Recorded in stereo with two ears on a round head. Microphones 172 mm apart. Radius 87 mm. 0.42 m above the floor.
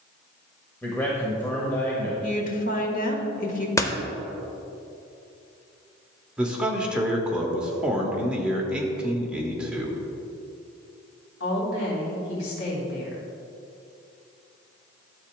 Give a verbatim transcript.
You'd find out if you The Scottish Terrier Club was formed in the year eighteen eighty-two. All day he stayed there.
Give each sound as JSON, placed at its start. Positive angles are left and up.
{"t": 0.8, "sound": "a man speaking", "side_deg": 10, "distance_m": 1.5}
{"t": 2.2, "sound": "a woman speaking", "side_deg": 45, "distance_m": 1.1}
{"t": 3.8, "sound": "a door slam", "side_deg": 15, "distance_m": 0.7}
{"t": 6.4, "sound": "a man speaking", "side_deg": -5, "distance_m": 1.1}
{"t": 11.4, "sound": "a woman speaking", "side_deg": 65, "distance_m": 3.0}